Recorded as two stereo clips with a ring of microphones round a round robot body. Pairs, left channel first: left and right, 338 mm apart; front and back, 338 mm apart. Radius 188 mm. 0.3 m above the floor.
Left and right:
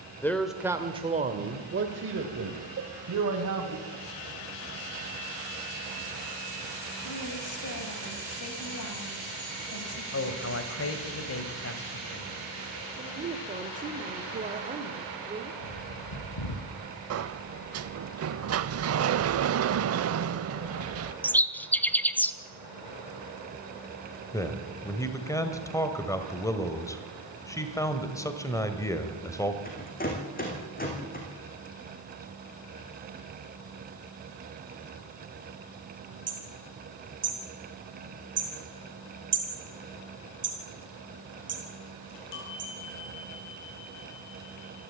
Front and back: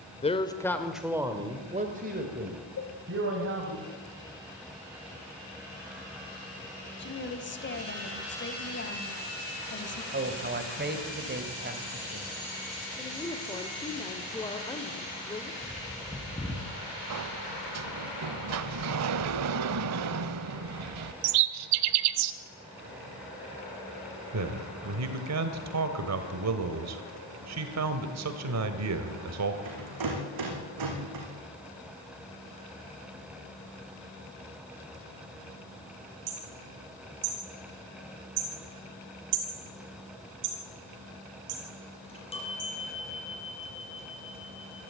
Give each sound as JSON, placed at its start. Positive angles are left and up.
{"t": 0.2, "sound": "a man speaking", "azimuth_deg": 20, "distance_m": 1.6}
{"t": 2.8, "sound": "a cowbell", "azimuth_deg": -40, "distance_m": 1.6}
{"t": 7.0, "sound": "a woman speaking", "azimuth_deg": 50, "distance_m": 2.5}
{"t": 10.1, "sound": "a man speaking", "azimuth_deg": 125, "distance_m": 2.0}
{"t": 13.0, "sound": "a woman speaking", "azimuth_deg": -60, "distance_m": 1.3}
{"t": 15.6, "sound": "a bird", "azimuth_deg": 80, "distance_m": 3.5}
{"t": 17.1, "sound": "a sliding door", "azimuth_deg": -135, "distance_m": 0.7}
{"t": 21.2, "sound": "a bird", "azimuth_deg": 175, "distance_m": 0.9}
{"t": 24.3, "sound": "a man speaking", "azimuth_deg": 170, "distance_m": 1.7}
{"t": 29.6, "sound": "a rattle", "azimuth_deg": 155, "distance_m": 5.0}
{"t": 36.3, "sound": "hammering", "azimuth_deg": -135, "distance_m": 3.0}
{"t": 42.0, "sound": "a chime", "azimuth_deg": 75, "distance_m": 6.5}